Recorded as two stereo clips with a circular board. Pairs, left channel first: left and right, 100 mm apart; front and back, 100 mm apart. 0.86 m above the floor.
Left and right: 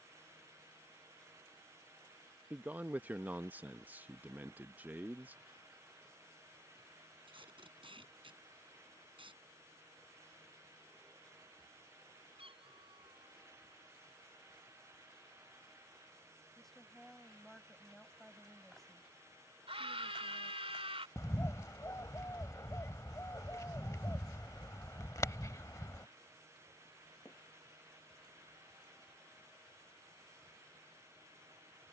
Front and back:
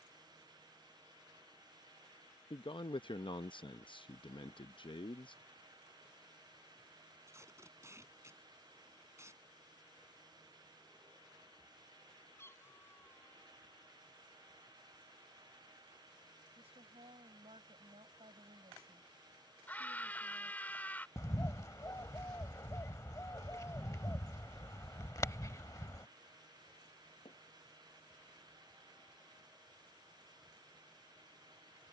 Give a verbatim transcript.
"Begone with your nonsense, you demented jades!" Mister Hale and Margaret knelt by the window seat.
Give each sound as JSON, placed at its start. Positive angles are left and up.
{"t": 2.5, "sound": "a man speaking", "azimuth_deg": -20}
{"t": 7.3, "sound": "tape being pulled", "azimuth_deg": -120}
{"t": 12.4, "sound": "a cat meowing", "azimuth_deg": -65}
{"t": 16.6, "sound": "a woman speaking", "azimuth_deg": 180}
{"t": 19.7, "sound": "a scream", "azimuth_deg": -75}
{"t": 21.2, "sound": "a bird", "azimuth_deg": 45}
{"t": 27.2, "sound": "hammering", "azimuth_deg": 20}